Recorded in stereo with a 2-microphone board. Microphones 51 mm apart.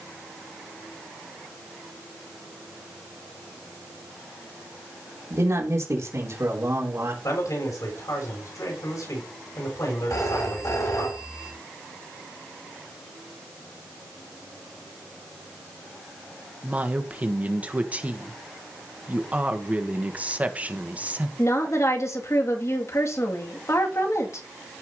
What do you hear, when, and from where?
5.3 s a man speaking: 60° right (ahead or behind), 3 m
7.2 s a man speaking: 80° left, 7.5 m
10.1 s a phone ringing: 80° left, 5 m
16.6 s a woman speaking: 25° right (ahead or behind), 1.4 m
21.4 s a woman speaking: 65° left (ahead or behind), 2.5 m